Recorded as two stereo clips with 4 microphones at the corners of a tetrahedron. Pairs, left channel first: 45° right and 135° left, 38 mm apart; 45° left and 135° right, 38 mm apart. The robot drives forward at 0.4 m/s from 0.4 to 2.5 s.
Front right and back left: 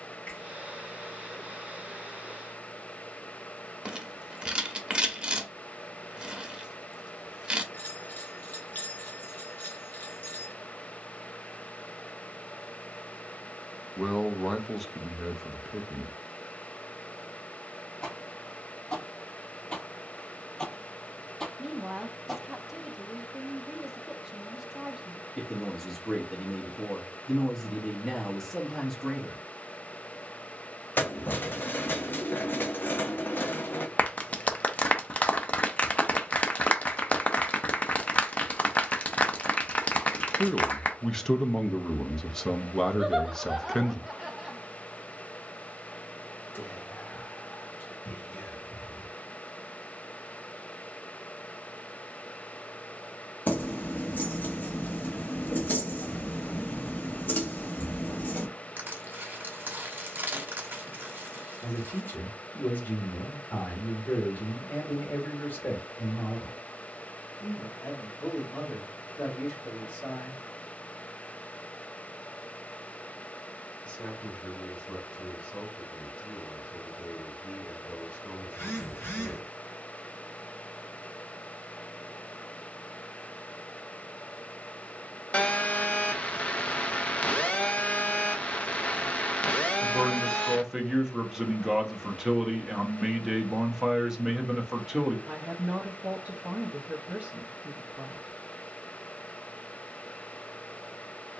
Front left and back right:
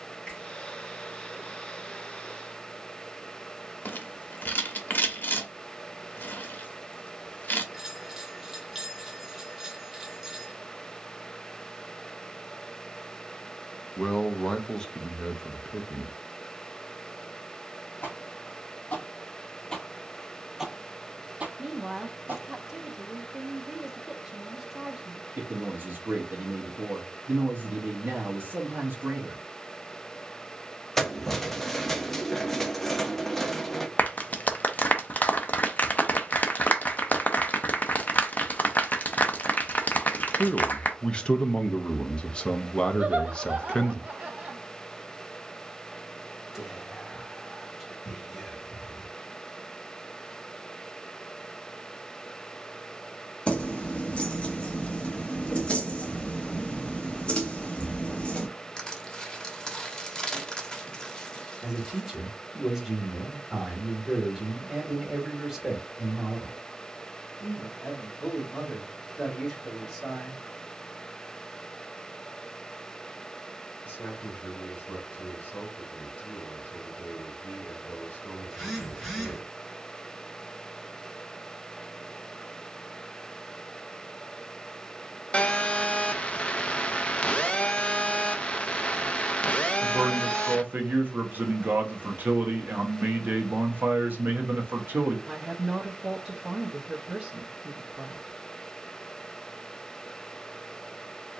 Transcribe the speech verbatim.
Well, rifles can be had for the picking. Meanwhile, captivity was being real to fiction in the sergeant. If the noise was great that he made before, the noise that he made now was sometimes greater. Clearly, we stood among the ruins of some latter-day South Kensington. As a teacher, he was genial, kind, encouraging, and in every respect a model. You have a bully mother. Got used to his sign. Establish your real threat to himself a great deal until the day when he and Bella Stone were killed. The burning of straw figures representing gods of fertility on May Day bonfires may have been a fertility. I have not a fault to find with her person, he replied.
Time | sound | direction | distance
0.3 | a finger snap | 15° right | 2 m
3.9 | a rattle | 75° left | 0.8 m
7.7 | a bell | 60° right | 0.9 m
14.0 | a man speaking | 35° left | 0.7 m
18.0 | footsteps | 20° left | 1.7 m
21.6 | a woman speaking | straight behind | 0.6 m
25.4 | a man speaking | 130° right | 1.0 m
31.0 | keys jangling | 35° right | 0.6 m
34.0 | a clap | straight ahead | 0.6 m
40.3 | a man speaking | 15° left | 0.6 m
43.0 | laughter | 155° right | 0.6 m
46.5 | whispering | 55° right | 1.7 m
53.5 | keys jangling | 15° right | 0.9 m
58.8 | crushing | 115° left | 0.9 m
61.6 | a man speaking | 55° right | 1.6 m
67.4 | a man speaking | 35° right | 2.5 m
73.8 | a man speaking | straight ahead | 2 m
78.4 | a phone buzzing | 40° right | 1.6 m
85.3 | a phone buzzing | 5° right | 0.6 m
89.8 | a man speaking | 150° right | 1.1 m
95.3 | a woman speaking | 155° left | 0.7 m